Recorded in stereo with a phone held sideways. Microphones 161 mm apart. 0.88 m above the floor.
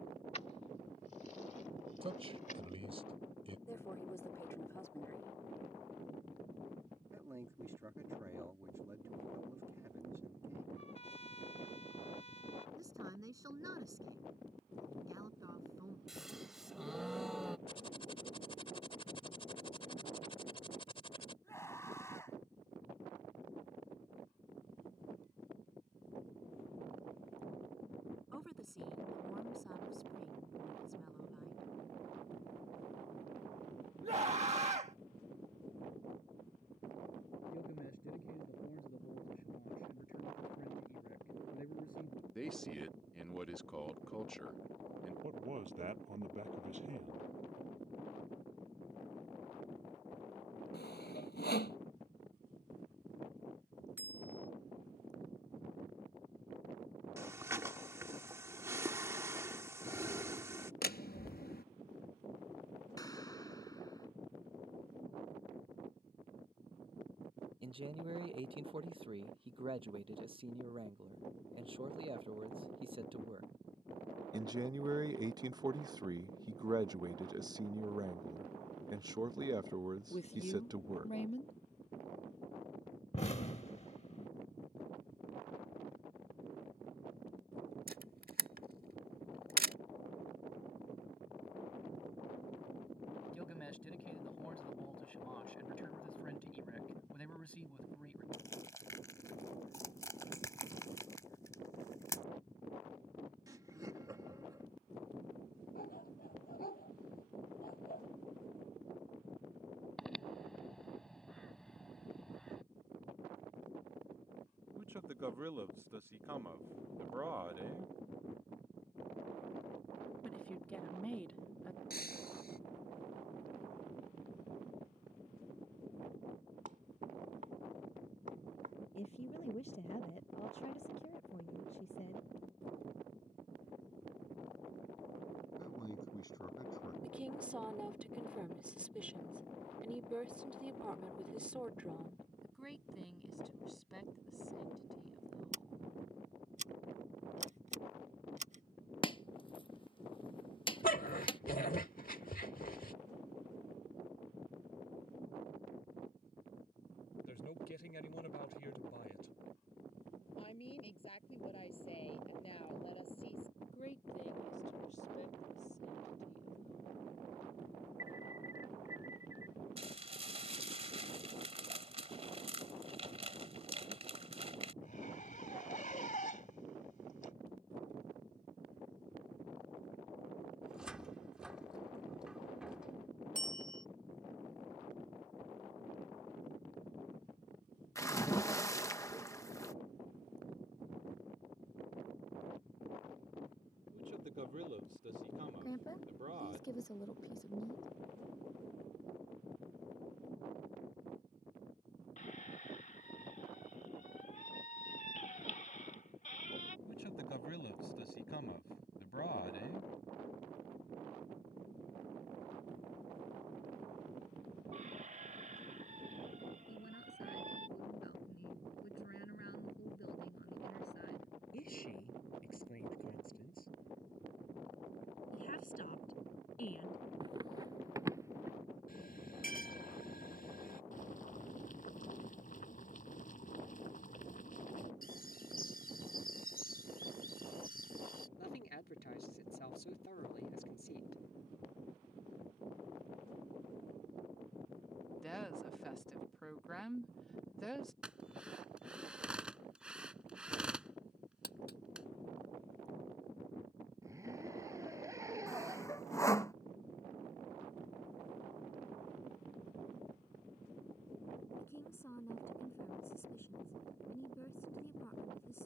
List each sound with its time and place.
0.3 s keys jangling: 40° left (ahead or behind); by 2.8 s 55° left (ahead or behind)
2.0 s a man speaking: 35° right (ahead or behind)
3.7 s a woman speaking: 15° left (ahead or behind)
7.1 s a man speaking: 15° right (ahead or behind)
10.8 s a trumpet: 40° left (ahead or behind)
12.8 s a woman speaking: 20° right (ahead or behind)
16.1 s a gasp: centre (ahead or behind)
17.7 s typing on a keyboard: 35° left (ahead or behind)
21.4 s a scream: 15° left (ahead or behind)
28.3 s a woman speaking: centre (ahead or behind)
34.0 s a scream: 45° right (ahead or behind)
37.5 s a man speaking: 60° left (ahead or behind)
42.4 s a man speaking: 5° left (ahead or behind)
45.2 s a man speaking: 45° right (ahead or behind)
50.7 s sawing: 90° left
54.0 s a bell: 15° right (ahead or behind)
57.2 s breathing: 15° right (ahead or behind)
60.8 s a door slam: 70° left (ahead or behind)
63.0 s an explosion: 20° left (ahead or behind)
67.6 s a man speaking: 35° right (ahead or behind)
74.3 s a man speaking: 25° right (ahead or behind)
80.1 s a woman speaking: 40° left (ahead or behind)
83.1 s an explosion: 45° left (ahead or behind)
87.9 s a camera shutter: 70° right (ahead or behind)
93.3 s a man speaking: 10° left (ahead or behind)
98.3 s crushing: 20° left (ahead or behind)
103.5 s laughter: 20° right (ahead or behind)
105.8 s a dog barking: 65° left (ahead or behind)
110.0 s breathing: centre (ahead or behind)
114.8 s a man speaking: 15° right (ahead or behind)
120.2 s a woman speaking: 10° left (ahead or behind)
121.9 s breaking glass: 70° left (ahead or behind)
126.7 s knocking: 50° right (ahead or behind)
128.9 s a woman speaking: 40° left (ahead or behind)
135.6 s a man speaking: 25° left (ahead or behind)
137.0 s a woman speaking: 10° right (ahead or behind)
142.4 s a woman speaking: centre (ahead or behind)
145.5 s scissors: 45° right (ahead or behind)
149.0 s chopping: 30° left (ahead or behind)
150.8 s a dog barking: 60° left (ahead or behind)
157.3 s a man speaking: 75° left (ahead or behind)
160.4 s a woman speaking: 35° left (ahead or behind)
163.6 s a woman speaking: 45° left (ahead or behind)
168.0 s an alarm: 20° right (ahead or behind)
169.8 s dishes clattering: 40° right (ahead or behind)
174.8 s a zipper: 55° left (ahead or behind)
180.6 s a cupboard door: 5° right (ahead or behind)
183.3 s a bell: 55° left (ahead or behind)
187.9 s a splash: 20° left (ahead or behind)
193.9 s a man speaking: 55° right (ahead or behind)
195.6 s a woman speaking: 25° left (ahead or behind)
202.2 s a squeak: 50° left (ahead or behind)
206.9 s a man speaking: 80° left
214.7 s a squeak: 50° right (ahead or behind)
216.7 s a woman speaking: 85° left
221.5 s a woman speaking: 60° left (ahead or behind)
225.3 s a woman speaking: 55° left (ahead or behind)
227.2 s running footsteps: 25° right (ahead or behind); by 228.6 s 15° right (ahead or behind)
228.9 s a bell: 65° left (ahead or behind)
230.9 s boiling: 50° left (ahead or behind)
235.0 s a bird: 65° left (ahead or behind)
238.4 s a man speaking: 70° left (ahead or behind)
245.2 s a woman speaking: centre (ahead or behind)
248.0 s a drill: 5° right (ahead or behind)
251.4 s crumpling: 80° left
254.0 s a zipper: 20° right (ahead or behind)
255.5 s sawing: 20° left (ahead or behind)
261.6 s a woman speaking: 15° left (ahead or behind)